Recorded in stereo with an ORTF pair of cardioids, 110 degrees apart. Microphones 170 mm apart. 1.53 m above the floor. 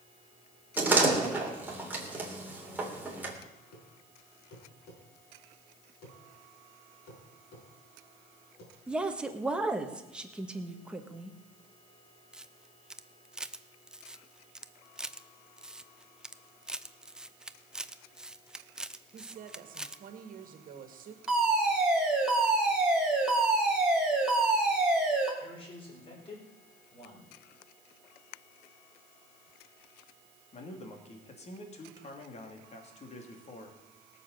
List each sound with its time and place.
0.8 s a door slam: 10° right, 3.5 m
3.7 s a thud: 70° left, 4.5 m
8.9 s a woman speaking: 5° right, 1.5 m
12.3 s a camera shutter: 5° right, 0.6 m
19.1 s a woman speaking: 55° right, 2 m
21.3 s a fire alarm: 5° right, 4 m
25.4 s a man speaking: 30° left, 5.5 m
30.5 s a man speaking: 40° left, 3 m